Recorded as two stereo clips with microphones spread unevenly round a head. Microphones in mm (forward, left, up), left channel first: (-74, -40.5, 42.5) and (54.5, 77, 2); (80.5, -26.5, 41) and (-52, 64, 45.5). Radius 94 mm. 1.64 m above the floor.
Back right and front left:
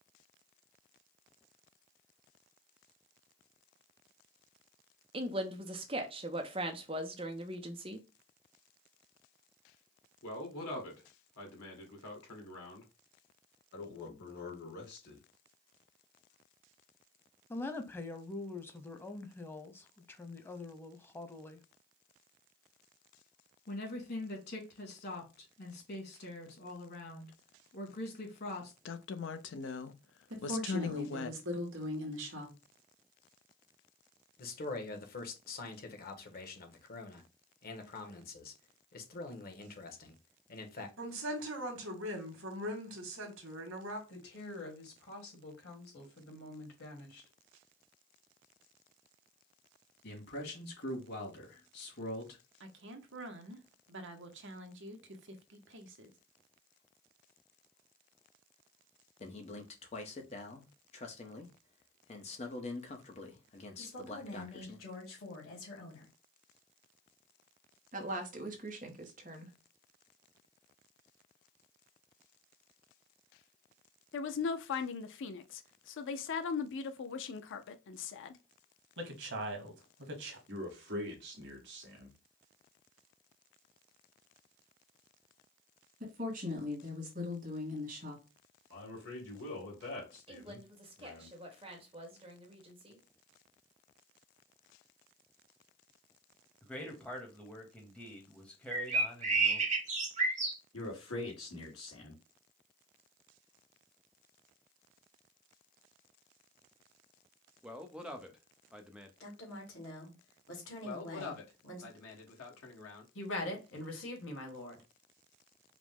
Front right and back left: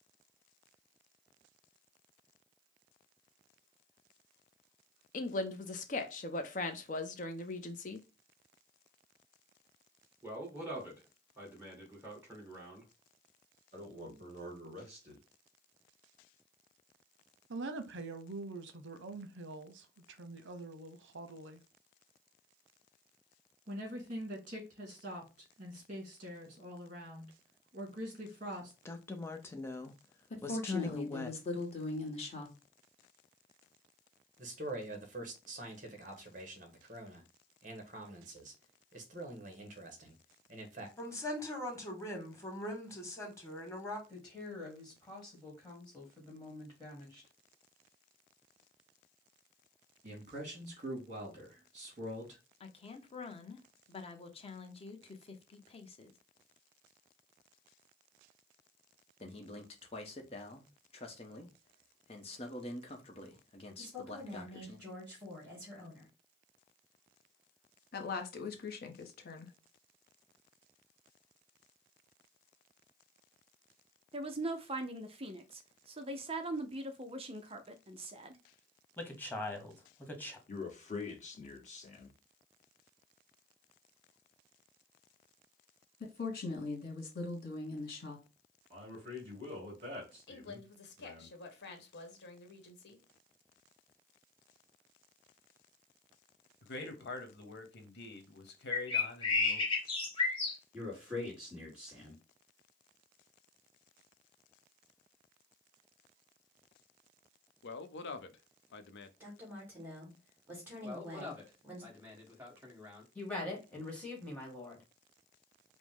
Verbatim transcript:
England was a sketch of what France was during the Regency. Well, what of it? I demanded without turning around. I don't want Bernard arrested. The Lenape are rulers of their own hills, returned the other a little haughtily. When everything that ticked has stopped, and space stares all around, or grisly frost... Doctor Martineau was turning away. There was little doing in the shop. The story of the first scientific observation of the corona, and the prominences, is thrillingly interesting, and in fact... From center unto rim, from rim to center, in a rock... The terror of his possible counsel for the moment vanished. The impressions grew wilder, swirled... I can't run, but I will challenge you to fifty paces. Then he blinked twice at Dal, trustingly, and snuggled in comfortably against the Black Doctor's knee. George Ford as her owner. At last it was Grushenka's turn. There was no finding the phoenix, so they sat on the beautiful wishing carpet and said, Like a child, like a child. You're afraid, sneered Sam. But fortunately, there was little doing in the shop. I'm afraid you will, at that, Stephen. England was a sketch yeah. of what France was during the Regency. The greater part of the work, indeed, was carried on in the open. You're afraid, sneered Sam. Well, what of it? I demanded. Doctor Martineau was turning well, away. Well, what of it? When... I demanded without turning around. You read it and received me, my lord.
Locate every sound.
5.1 s a woman speaking: 25° right, 0.6 m
10.2 s a man speaking: 135° right, 1.8 m
13.7 s a man speaking: 165° right, 2.5 m
17.5 s a woman speaking: 145° left, 0.7 m
23.7 s a woman speaking: 170° right, 2 m
28.9 s a woman speaking: 110° right, 0.5 m
30.3 s a woman speaking: 15° left, 1.4 m
34.4 s a man speaking: 165° right, 1.1 m
41.0 s a woman speaking: 40° left, 1.6 m
44.1 s a woman speaking: 120° right, 1.6 m
50.0 s a man speaking: 165° right, 2.5 m
52.6 s a woman speaking: 20° left, 0.9 m
59.2 s a man speaking: 95° right, 0.8 m
63.8 s a woman speaking: 130° right, 2 m
67.9 s a woman speaking: 10° right, 0.9 m
74.1 s a woman speaking: 155° right, 0.6 m
79.0 s a man speaking: 45° left, 1.3 m
80.5 s a man speaking: 10° left, 1.5 m
86.0 s a woman speaking: 5° right, 2 m
88.7 s a man speaking: 155° right, 2.5 m
90.3 s a woman speaking: 20° right, 1.3 m
96.6 s a man speaking: 50° right, 1.1 m
98.7 s a bird: straight ahead, 1.1 m
100.7 s a man speaking: 135° right, 3 m
107.6 s a man speaking: 45° right, 0.7 m
109.2 s a woman speaking: 135° right, 1.9 m
110.8 s a man speaking: 135° right, 1.4 m
113.2 s a woman speaking: 120° right, 1.5 m